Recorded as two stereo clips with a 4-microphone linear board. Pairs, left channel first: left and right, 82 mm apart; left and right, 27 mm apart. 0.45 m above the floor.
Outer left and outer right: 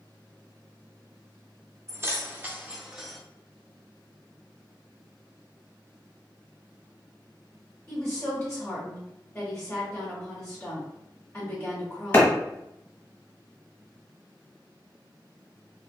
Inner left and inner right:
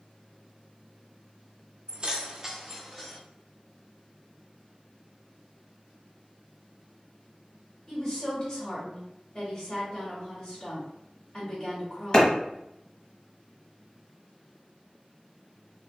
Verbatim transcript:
He was so disheartened that he sat down upon a stone and began to cry.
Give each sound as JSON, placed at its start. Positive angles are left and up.
{"t": 1.9, "sound": "keys jangling", "side_deg": -35, "distance_m": 0.6}
{"t": 7.9, "sound": "a woman speaking", "side_deg": 10, "distance_m": 1.5}
{"t": 12.1, "sound": "a clap", "side_deg": 25, "distance_m": 1.2}